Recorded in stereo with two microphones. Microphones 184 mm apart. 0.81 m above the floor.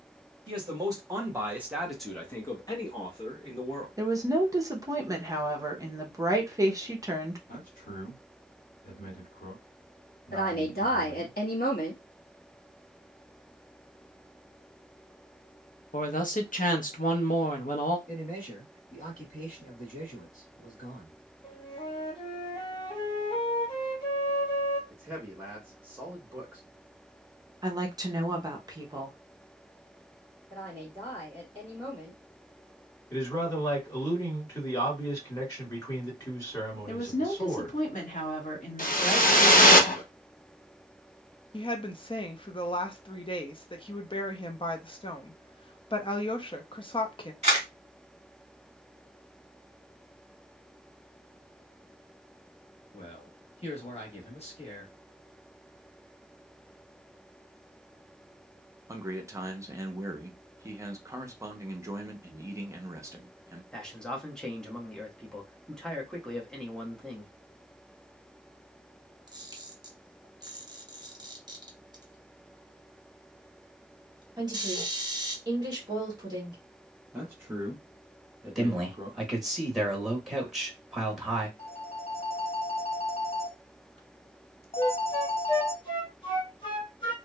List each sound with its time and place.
0.5 s a man speaking: 25° right (ahead or behind), 1.3 m; by 3.9 s 40° left (ahead or behind), 1.1 m
4.0 s a woman speaking: 20° right (ahead or behind), 0.6 m
7.5 s a man speaking: 45° left (ahead or behind), 1.4 m
10.3 s a woman speaking: 60° left (ahead or behind), 1.2 m
15.9 s a man speaking: 45° left (ahead or behind), 0.6 m
18.1 s a man speaking: 45° left (ahead or behind), 1.3 m
21.4 s a flute: 30° left (ahead or behind), 0.9 m
24.9 s a man speaking: 10° right (ahead or behind), 0.7 m
27.6 s a woman speaking: 20° right (ahead or behind), 0.6 m
30.5 s a woman speaking: 20° left (ahead or behind), 1.6 m
33.1 s a man speaking: 20° left (ahead or behind), 1.7 m
36.9 s a woman speaking: 45° left (ahead or behind), 1.3 m
38.8 s a whoosh: 50° left (ahead or behind), 0.6 m
41.5 s a woman speaking: 30° left (ahead or behind), 0.5 m
47.4 s a camera shutter: 35° right (ahead or behind), 1.5 m
52.9 s a man speaking: 35° left (ahead or behind), 0.9 m
58.9 s a man speaking: 15° right (ahead or behind), 0.6 m
63.7 s a man speaking: 5° left (ahead or behind), 0.9 m
69.3 s a camera shutter: 25° right (ahead or behind), 0.6 m
74.4 s a woman speaking: 20° right (ahead or behind), 1.4 m
77.1 s a man speaking: 10° right (ahead or behind), 0.9 m
78.5 s a man speaking: centre (ahead or behind), 1.0 m
81.6 s a phone ringing: 35° left (ahead or behind), 0.7 m
84.8 s a flute: 25° left (ahead or behind), 0.9 m